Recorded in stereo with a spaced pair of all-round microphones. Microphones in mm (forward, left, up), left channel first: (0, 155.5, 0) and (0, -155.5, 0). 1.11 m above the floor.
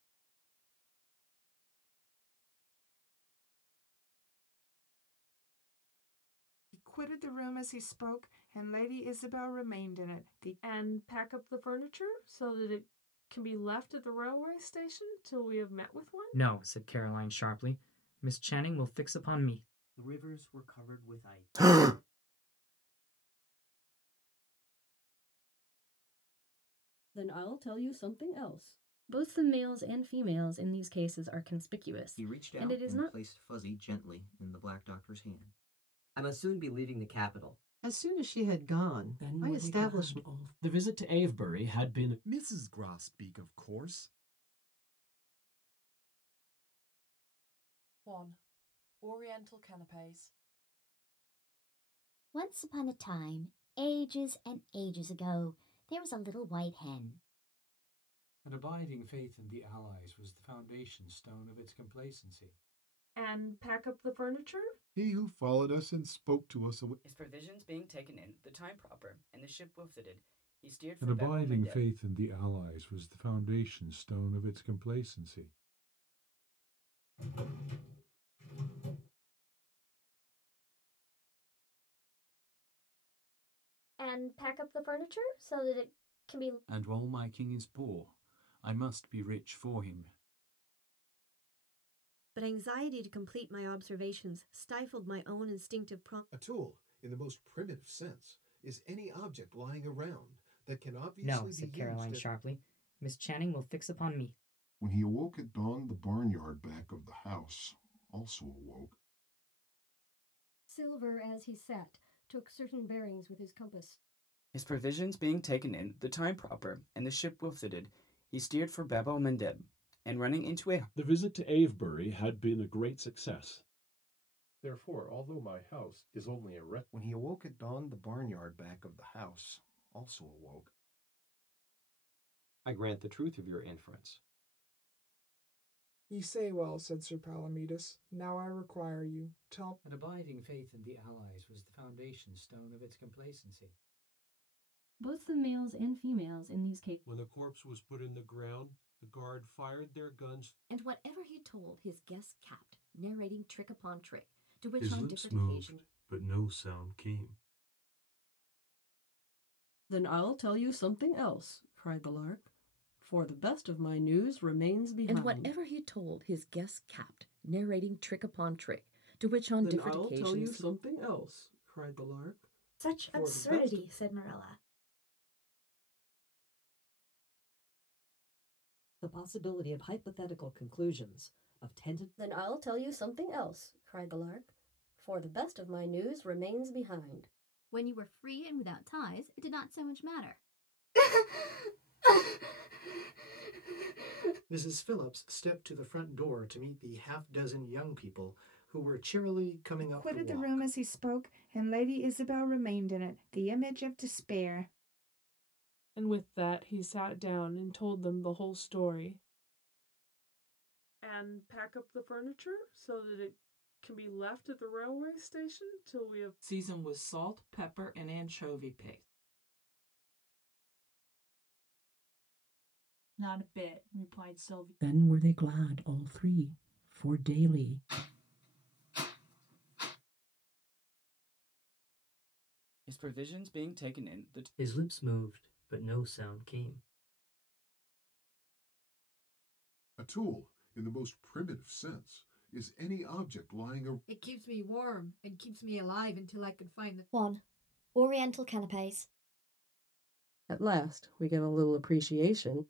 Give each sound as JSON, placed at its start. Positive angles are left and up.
{"t": 6.7, "sound": "a woman speaking", "side_deg": 70, "distance_m": 0.8}
{"t": 10.6, "sound": "a woman speaking", "side_deg": 75, "distance_m": 0.8}
{"t": 16.3, "sound": "a man speaking", "side_deg": 45, "distance_m": 0.8}
{"t": 20.0, "sound": "a man speaking", "side_deg": 65, "distance_m": 1.0}
{"t": 21.6, "sound": "a gasp", "side_deg": -10, "distance_m": 0.7}
{"t": 27.1, "sound": "a woman speaking", "side_deg": 15, "distance_m": 1.3}
{"t": 29.1, "sound": "a woman speaking", "side_deg": -40, "distance_m": 0.9}
{"t": 32.2, "sound": "a man speaking", "side_deg": 60, "distance_m": 1.6}
{"t": 36.2, "sound": "a man speaking", "side_deg": -55, "distance_m": 1.7}
{"t": 37.8, "sound": "a woman speaking", "side_deg": -60, "distance_m": 1.1}
{"t": 39.2, "sound": "a woman speaking", "side_deg": -55, "distance_m": 1.8}
{"t": 40.6, "sound": "a man speaking", "side_deg": -75, "distance_m": 1.3}
{"t": 42.2, "sound": "a man speaking", "side_deg": -45, "distance_m": 0.6}
{"t": 48.1, "sound": "a woman speaking", "side_deg": -10, "distance_m": 1.5}
{"t": 52.3, "sound": "a woman speaking", "side_deg": 15, "distance_m": 0.7}
{"t": 58.5, "sound": "a man speaking", "side_deg": 70, "distance_m": 1.3}
{"t": 63.2, "sound": "a woman speaking", "side_deg": -60, "distance_m": 1.7}
{"t": 65.0, "sound": "a man speaking", "side_deg": -70, "distance_m": 0.7}
{"t": 67.0, "sound": "a man speaking", "side_deg": -5, "distance_m": 1.5}
{"t": 71.0, "sound": "a man speaking", "side_deg": -55, "distance_m": 0.5}
{"t": 77.2, "sound": "a drawer", "side_deg": 55, "distance_m": 1.6}
{"t": 84.0, "sound": "a woman speaking", "side_deg": 15, "distance_m": 1.2}
{"t": 86.7, "sound": "a man speaking", "side_deg": -70, "distance_m": 0.7}
{"t": 92.4, "sound": "a woman speaking", "side_deg": -45, "distance_m": 0.5}
{"t": 96.3, "sound": "a man speaking", "side_deg": -20, "distance_m": 1.4}
{"t": 101.2, "sound": "a man speaking", "side_deg": 25, "distance_m": 0.8}
{"t": 104.8, "sound": "a man speaking", "side_deg": 5, "distance_m": 1.8}
{"t": 110.7, "sound": "a woman speaking", "side_deg": 80, "distance_m": 0.6}
{"t": 114.5, "sound": "a man speaking", "side_deg": 10, "distance_m": 0.9}
{"t": 121.0, "sound": "a man speaking", "side_deg": 20, "distance_m": 0.6}
{"t": 124.6, "sound": "a man speaking", "side_deg": 25, "distance_m": 1.0}
{"t": 126.9, "sound": "a man speaking", "side_deg": 5, "distance_m": 1.0}
{"t": 132.7, "sound": "a man speaking", "side_deg": -60, "distance_m": 1.0}
{"t": 136.1, "sound": "a woman speaking", "side_deg": -10, "distance_m": 1.3}
{"t": 139.8, "sound": "a man speaking", "side_deg": -65, "distance_m": 1.7}
{"t": 145.0, "sound": "a woman speaking", "side_deg": -60, "distance_m": 1.9}
{"t": 147.1, "sound": "a man speaking", "side_deg": 60, "distance_m": 0.9}
{"t": 150.7, "sound": "a woman speaking", "side_deg": -55, "distance_m": 1.0}
{"t": 154.8, "sound": "a man speaking", "side_deg": -55, "distance_m": 1.7}
{"t": 159.9, "sound": "a woman speaking", "side_deg": 75, "distance_m": 0.7}
{"t": 165.1, "sound": "a woman speaking", "side_deg": -35, "distance_m": 0.6}
{"t": 169.6, "sound": "a woman speaking", "side_deg": -60, "distance_m": 1.2}
{"t": 172.8, "sound": "a woman speaking", "side_deg": 45, "distance_m": 1.3}
{"t": 179.0, "sound": "a man speaking", "side_deg": 15, "distance_m": 1.2}
{"t": 182.2, "sound": "a woman speaking", "side_deg": -10, "distance_m": 1.5}
{"t": 187.7, "sound": "a woman speaking", "side_deg": 50, "distance_m": 0.6}
{"t": 190.9, "sound": "a gasp", "side_deg": 30, "distance_m": 1.2}
{"t": 194.5, "sound": "a man speaking", "side_deg": -55, "distance_m": 1.7}
{"t": 199.8, "sound": "a woman speaking", "side_deg": -25, "distance_m": 1.0}
{"t": 206.0, "sound": "a woman speaking", "side_deg": 15, "distance_m": 0.6}
{"t": 211.0, "sound": "a woman speaking", "side_deg": 40, "distance_m": 0.8}
{"t": 216.4, "sound": "a woman speaking", "side_deg": -60, "distance_m": 1.8}
{"t": 223.2, "sound": "a woman speaking", "side_deg": -60, "distance_m": 1.9}
{"t": 224.8, "sound": "a woman speaking", "side_deg": -35, "distance_m": 0.5}
{"t": 227.9, "sound": "a whoosh", "side_deg": -15, "distance_m": 1.9}
{"t": 232.9, "sound": "a man speaking", "side_deg": -15, "distance_m": 0.9}
{"t": 234.6, "sound": "a man speaking", "side_deg": 55, "distance_m": 1.2}
{"t": 240.0, "sound": "a man speaking", "side_deg": 5, "distance_m": 1.8}
{"t": 244.1, "sound": "a woman speaking", "side_deg": 55, "distance_m": 1.1}
{"t": 247.1, "sound": "a woman speaking", "side_deg": -20, "distance_m": 0.8}
{"t": 250.5, "sound": "a woman speaking", "side_deg": -10, "distance_m": 0.6}